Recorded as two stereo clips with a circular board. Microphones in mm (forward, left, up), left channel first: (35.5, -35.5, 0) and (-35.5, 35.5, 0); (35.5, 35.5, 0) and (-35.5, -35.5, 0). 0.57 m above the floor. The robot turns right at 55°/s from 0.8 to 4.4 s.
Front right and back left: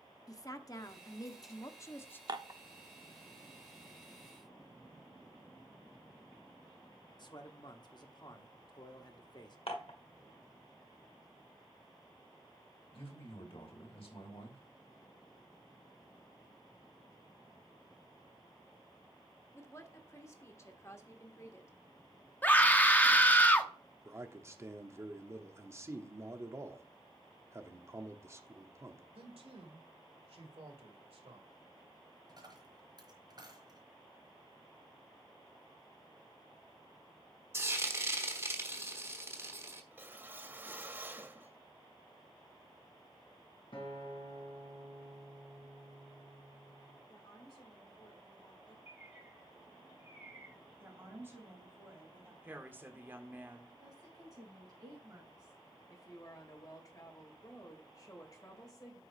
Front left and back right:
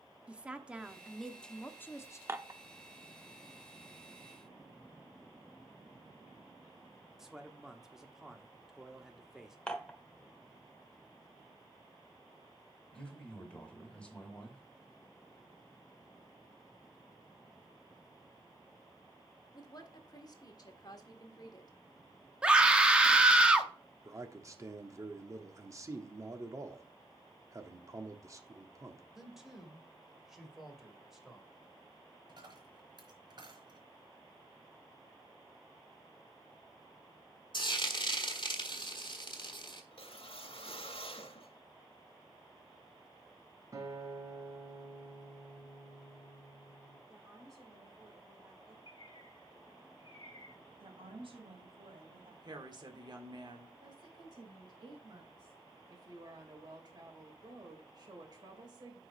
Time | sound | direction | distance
0.3 | a woman speaking | 65° right | 0.9 m
2.3 | dishes clattering | 165° left | 0.7 m
7.2 | a man speaking | 50° right | 1.1 m
9.7 | dishes clattering | 35° right | 1.3 m
12.9 | a man speaking | 35° right | 2.5 m
19.5 | a woman speaking | 10° left | 1.4 m
22.4 | a scream | 75° right | 0.8 m
24.1 | a man speaking | 175° right | 1.0 m
29.1 | a man speaking | 140° left | 1.9 m
32.3 | a dropped coin | straight behind | 5 m
37.5 | frying | 75° left | 1.3 m
39.9 | a whoosh | 65° left | 1.0 m
43.7 | a guitar | 80° right | 3 m
47.1 | a woman speaking | 90° right | 1.6 m
48.9 | a bird | 70° left | 1.4 m
50.8 | a woman speaking | 160° right | 3 m
52.4 | a woman speaking | 160° right | 1.7 m
53.8 | a woman speaking | 175° right | 2.5 m
55.9 | a woman speaking | 95° right | 3 m